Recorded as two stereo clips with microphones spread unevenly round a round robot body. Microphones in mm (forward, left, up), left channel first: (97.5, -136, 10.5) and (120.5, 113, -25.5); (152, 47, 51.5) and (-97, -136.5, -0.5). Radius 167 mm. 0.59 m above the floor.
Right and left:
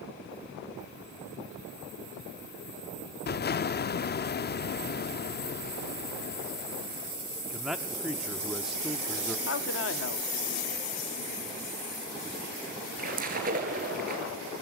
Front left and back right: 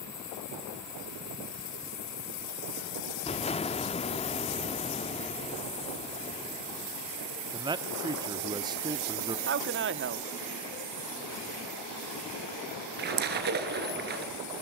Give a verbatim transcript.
The met creature who has features of... How can I help?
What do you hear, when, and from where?
3.3 s an explosion: 40° right, 0.6 m
7.5 s a man speaking: 160° left, 0.8 m
9.5 s a man speaking: 130° right, 1.0 m
13.0 s a splash: 150° left, 1.9 m